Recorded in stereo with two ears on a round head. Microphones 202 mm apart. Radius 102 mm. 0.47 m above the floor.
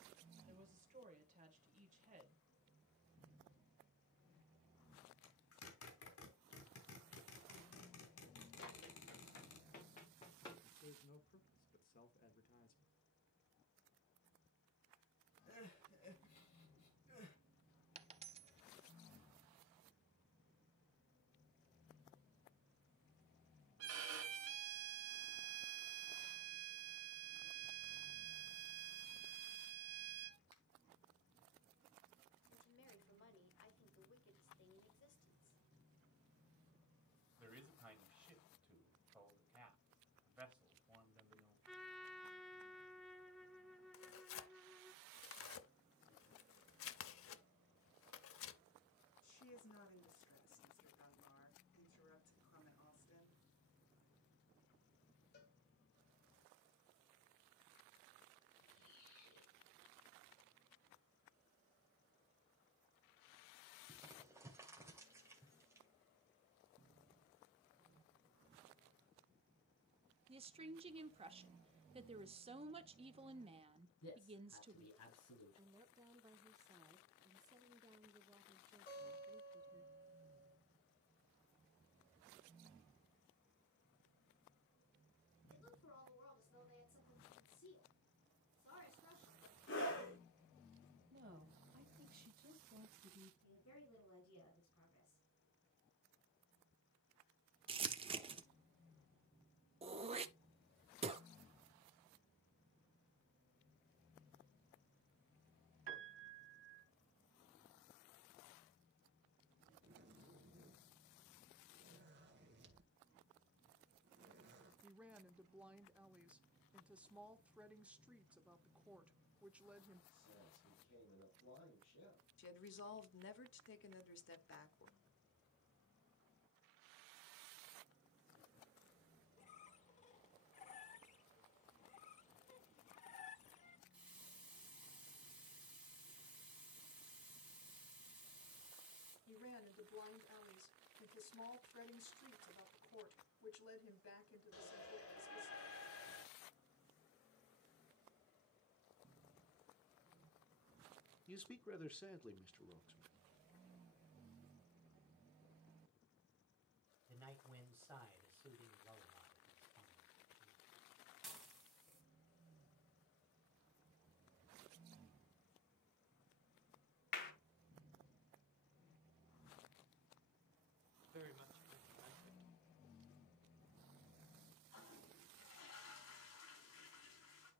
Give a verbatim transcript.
There was a story attached to each head. There's no purpose but self-advertisement. I think the wickedest thing in existence. There is a kind of ship, too, called a cap, a vessel formed under the ocean. She is not in distress, Mister Dunbar, interrupted Clement Austin. The estranging impression that there is so much evil in man yes, begins to weaken. Absolute. I knelt down by her side and setting down the water gently lifted her. It looked for all the world as though they had something to conceal. Sorry, I rushed her. No, I think she just wants to be... We have very little idea of his progress. He ran into blind alleys, into small threading streets about the court, which led him... Says he came in a flying ship. She had resolved never to take another step backward. He ran into blind alleys, into small threading streets about the court, which led him back into the central business. You speak rather sadly, Mister Roxman. The night wind sighed a soothing lullaby. Very much recommended.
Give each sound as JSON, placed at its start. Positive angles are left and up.
{"t": 0.5, "sound": "a woman speaking", "side_deg": -35, "distance_m": 2.5}
{"t": 5.2, "sound": "a zipper", "side_deg": 65, "distance_m": 3.0}
{"t": 8.6, "sound": "running footsteps", "side_deg": 55, "distance_m": 4.0}
{"t": 10.6, "sound": "a man speaking", "side_deg": 40, "distance_m": 1.1}
{"t": 15.5, "sound": "crying", "side_deg": 30, "distance_m": 4.0}
{"t": 17.9, "sound": "a dropped coin", "side_deg": -30, "distance_m": 0.7}
{"t": 23.8, "sound": "a violin", "side_deg": -75, "distance_m": 1.4}
{"t": 30.5, "sound": "a finger snap", "side_deg": 25, "distance_m": 1.8}
{"t": 32.5, "sound": "a woman speaking", "side_deg": 55, "distance_m": 1.6}
{"t": 37.4, "sound": "a man speaking", "side_deg": -5, "distance_m": 3.0}
{"t": 41.7, "sound": "a trumpet", "side_deg": 0, "distance_m": 0.6}
{"t": 43.9, "sound": "tearing paper", "side_deg": 65, "distance_m": 0.7}
{"t": 49.2, "sound": "a woman speaking", "side_deg": 60, "distance_m": 6.0}
{"t": 55.3, "sound": "a cowbell", "side_deg": 45, "distance_m": 1.7}
{"t": 58.6, "sound": "a squeak", "side_deg": 75, "distance_m": 3.5}
{"t": 63.9, "sound": "crumpling", "side_deg": -10, "distance_m": 1.8}
{"t": 70.3, "sound": "a woman speaking", "side_deg": -25, "distance_m": 0.9}
{"t": 74.0, "sound": "a man speaking", "side_deg": 75, "distance_m": 6.0}
{"t": 75.6, "sound": "a woman speaking", "side_deg": -15, "distance_m": 0.8}
{"t": 78.9, "sound": "a guitar", "side_deg": 40, "distance_m": 4.0}
{"t": 85.5, "sound": "a woman speaking", "side_deg": 60, "distance_m": 4.5}
{"t": 89.7, "sound": "a scream", "side_deg": 55, "distance_m": 6.0}
{"t": 91.1, "sound": "a woman speaking", "side_deg": -40, "distance_m": 2.5}
{"t": 93.4, "sound": "a woman speaking", "side_deg": 70, "distance_m": 5.0}
{"t": 97.7, "sound": "crumpling", "side_deg": -25, "distance_m": 0.8}
{"t": 99.8, "sound": "throat clearing", "side_deg": -30, "distance_m": 0.7}
{"t": 105.9, "sound": "a piano", "side_deg": -60, "distance_m": 2.0}
{"t": 109.8, "sound": "a zipper", "side_deg": -50, "distance_m": 1.9}
{"t": 114.8, "sound": "a woman speaking", "side_deg": -5, "distance_m": 0.8}
{"t": 120.1, "sound": "a man speaking", "side_deg": 70, "distance_m": 7.0}
{"t": 122.4, "sound": "a woman speaking", "side_deg": 55, "distance_m": 1.2}
{"t": 129.4, "sound": "a squeak", "side_deg": 30, "distance_m": 0.5}
{"t": 133.9, "sound": "a running tap", "side_deg": -5, "distance_m": 2.5}
{"t": 139.3, "sound": "a woman speaking", "side_deg": 70, "distance_m": 2.5}
{"t": 144.5, "sound": "a shout", "side_deg": 65, "distance_m": 5.0}
{"t": 151.3, "sound": "a man speaking", "side_deg": 5, "distance_m": 0.9}
{"t": 157.1, "sound": "a man speaking", "side_deg": -10, "distance_m": 2.5}
{"t": 161.2, "sound": "dishes clattering", "side_deg": 0, "distance_m": 2.5}
{"t": 167.1, "sound": "a clap", "side_deg": 45, "distance_m": 1.6}
{"t": 171.1, "sound": "a woman speaking", "side_deg": -50, "distance_m": 1.5}
{"t": 174.7, "sound": "a toilet flushing", "side_deg": 65, "distance_m": 3.0}